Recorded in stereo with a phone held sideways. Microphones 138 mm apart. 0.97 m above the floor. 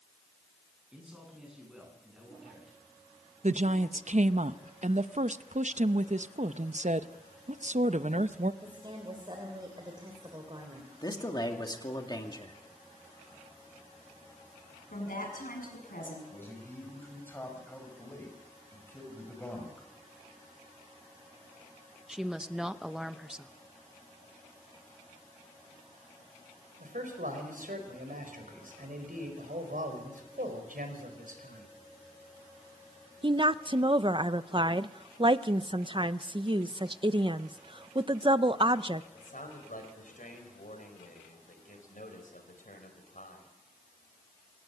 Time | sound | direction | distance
0.9 | a man speaking | 5° right (ahead or behind) | 9.5 m
3.4 | a woman speaking | 60° right (ahead or behind) | 0.7 m
8.6 | a woman speaking | 35° right (ahead or behind) | 3 m
11.0 | a man speaking | 30° left (ahead or behind) | 2.5 m
14.9 | a woman speaking | 90° left | 7.5 m
16.3 | a man speaking | 15° left (ahead or behind) | 6.5 m
22.1 | a woman speaking | 5° right (ahead or behind) | 0.9 m
26.8 | a man speaking | 80° right | 4.5 m
33.2 | a woman speaking | 40° right (ahead or behind) | 0.6 m
39.1 | a man speaking | 75° left (ahead or behind) | 4.5 m